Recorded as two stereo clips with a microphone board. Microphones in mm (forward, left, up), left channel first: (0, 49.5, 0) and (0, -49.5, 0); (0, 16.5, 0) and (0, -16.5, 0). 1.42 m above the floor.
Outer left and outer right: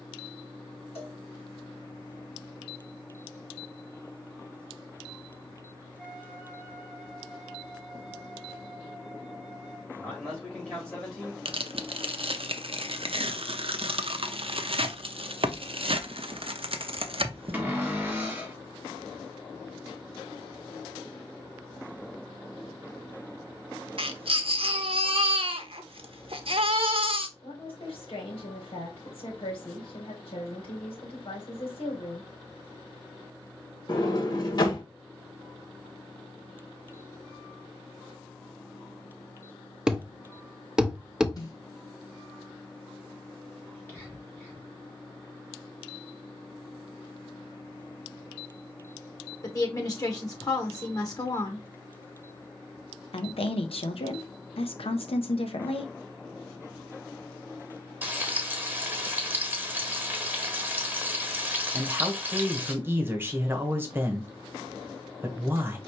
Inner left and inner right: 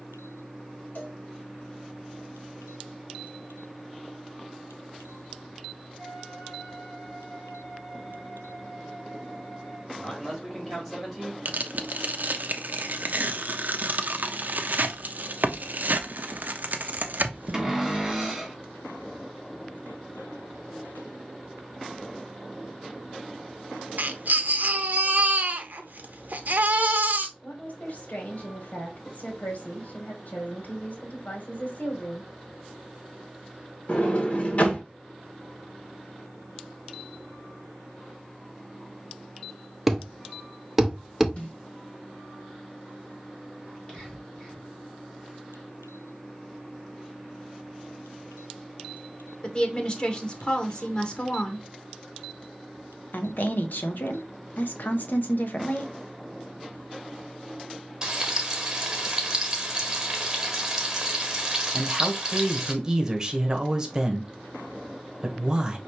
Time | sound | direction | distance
0.9 | a cowbell | 80° left | 1.5 m
6.0 | a flute | 10° right (ahead or behind) | 1.6 m
9.9 | a man speaking | 10° left (ahead or behind) | 3.5 m
11.4 | tearing paper | 65° right (ahead or behind) | 0.6 m
17.5 | a cupboard door | 15° right (ahead or behind) | 2.0 m
24.0 | a baby crying | 65° right (ahead or behind) | 0.8 m
27.4 | a woman speaking | 65° left (ahead or behind) | 1.7 m
33.9 | a sliding door | 45° left (ahead or behind) | 1.4 m
39.9 | a thud | 5° right (ahead or behind) | 0.8 m
41.4 | a snare drum | 35° left (ahead or behind) | 3.5 m
43.7 | whispering | 20° left (ahead or behind) | 3 m
49.4 | a woman speaking | 35° left (ahead or behind) | 1.0 m
53.1 | a woman speaking | 70° left (ahead or behind) | 1.0 m
58.0 | frying | 20° right (ahead or behind) | 1.3 m
61.7 | a man speaking | 20° right (ahead or behind) | 1.3 m